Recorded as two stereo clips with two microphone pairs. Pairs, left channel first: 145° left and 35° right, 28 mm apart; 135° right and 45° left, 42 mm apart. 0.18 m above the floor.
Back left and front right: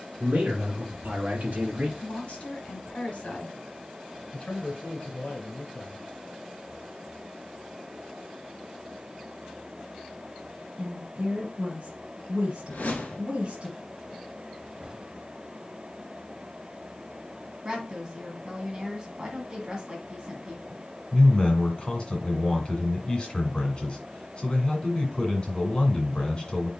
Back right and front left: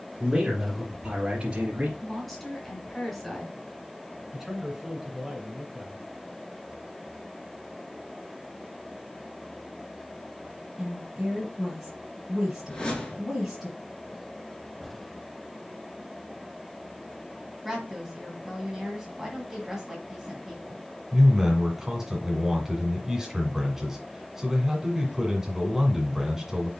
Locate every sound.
0.2 s a man speaking: 40° right, 2 m; by 1.9 s 5° right, 1.7 m
2.0 s a woman speaking: 140° left, 2 m
4.3 s a man speaking: 125° left, 1.7 m
10.8 s a woman speaking: 25° right, 1.3 m
12.7 s a whoosh: 160° left, 1.4 m
17.6 s a woman speaking: 15° right, 1.7 m
21.1 s a man speaking: 115° left, 1.9 m